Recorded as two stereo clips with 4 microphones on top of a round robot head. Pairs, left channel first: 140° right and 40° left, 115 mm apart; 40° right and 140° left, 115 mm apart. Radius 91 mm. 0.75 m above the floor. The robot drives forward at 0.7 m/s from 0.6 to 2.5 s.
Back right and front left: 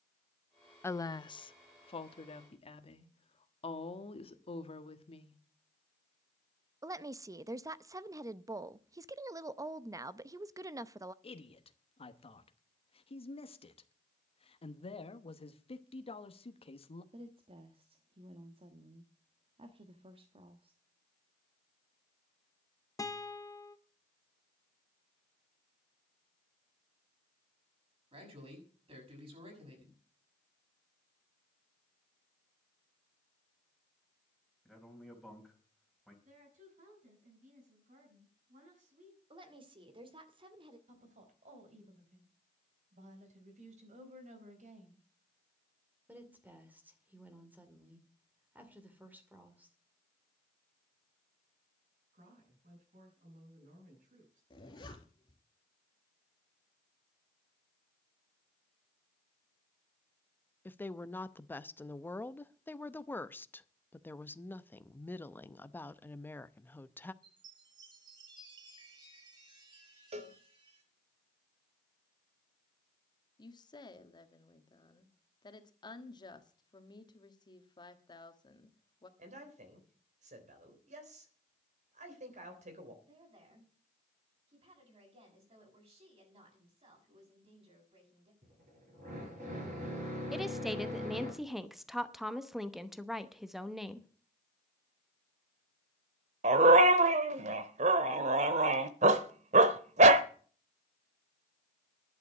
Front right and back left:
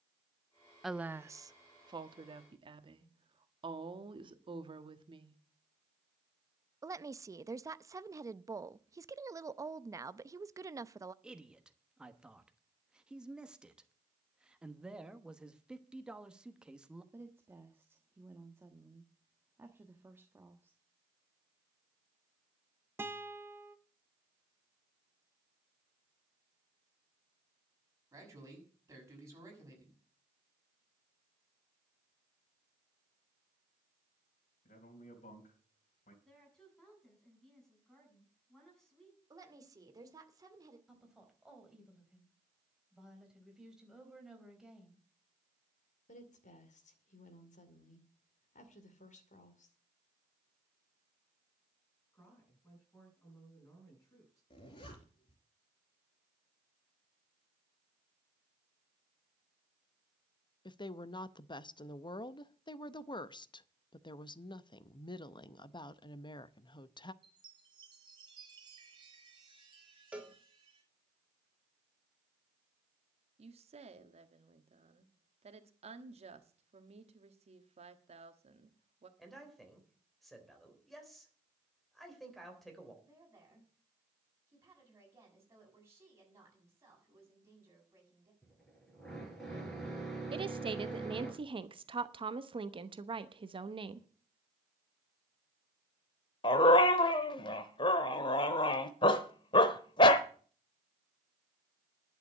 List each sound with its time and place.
0.8 s a woman speaking: 130° right, 0.5 m; by 5.4 s 175° right, 1.4 m
6.8 s a woman speaking: 90° left, 0.6 m
11.2 s a man speaking: 135° right, 1.2 m
17.1 s a woman speaking: 75° left, 1.1 m
23.0 s a guitar: 165° right, 1.0 m
28.1 s a man speaking: 80° left, 6 m
34.6 s a man speaking: 55° right, 4 m
36.2 s a woman speaking: 50° left, 8 m
39.3 s a woman speaking: 85° left, 2 m
40.9 s a woman speaking: 55° left, 3.5 m
46.1 s a woman speaking: 35° right, 2.5 m
52.1 s a woman speaking: 35° left, 6 m
54.5 s a zipper: 85° right, 2.5 m
60.6 s a woman speaking: 70° right, 0.7 m
67.2 s a chime: 90° left, 5 m
70.1 s a cowbell: 65° left, 1.8 m
73.4 s a woman speaking: 170° left, 1.4 m
79.2 s a man speaking: 50° left, 4 m
83.0 s a woman speaking: 75° left, 7.5 m
88.4 s a drill: 50° left, 7.5 m
90.3 s a woman speaking: 125° left, 1.0 m
96.4 s a dog barking: 15° left, 0.9 m